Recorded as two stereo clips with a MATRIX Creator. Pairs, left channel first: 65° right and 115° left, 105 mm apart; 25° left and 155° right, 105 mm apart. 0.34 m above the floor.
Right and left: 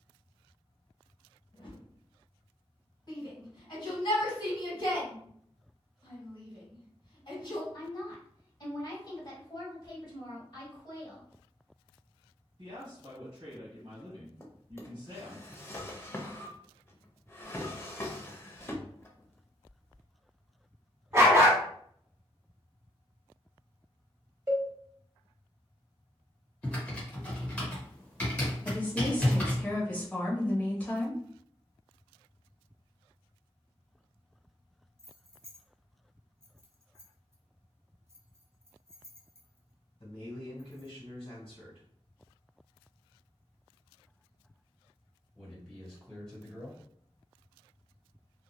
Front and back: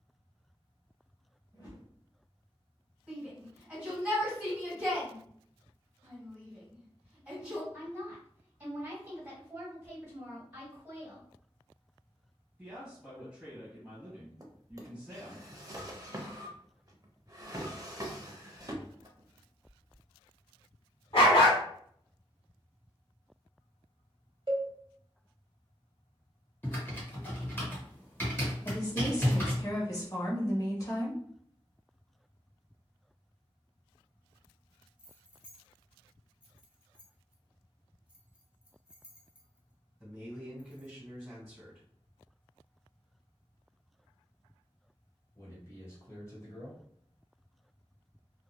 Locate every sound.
1.5 s a whoosh: 30° right, 1.4 m
3.1 s a shout: 80° right, 1.9 m
7.7 s a woman speaking: 85° right, 1.7 m
12.6 s a man speaking: 130° left, 1.2 m
14.4 s a drawer: 120° right, 0.5 m
21.1 s a dog barking: 50° left, 1.0 m
24.5 s a cowbell: 175° left, 0.7 m
26.6 s typing on a keyboard: 10° right, 1.1 m
28.6 s a woman speaking: 5° right, 1.0 m
35.0 s keys jangling: 135° left, 0.6 m
40.0 s a man speaking: 70° right, 1.8 m
45.4 s a man speaking: 10° left, 1.4 m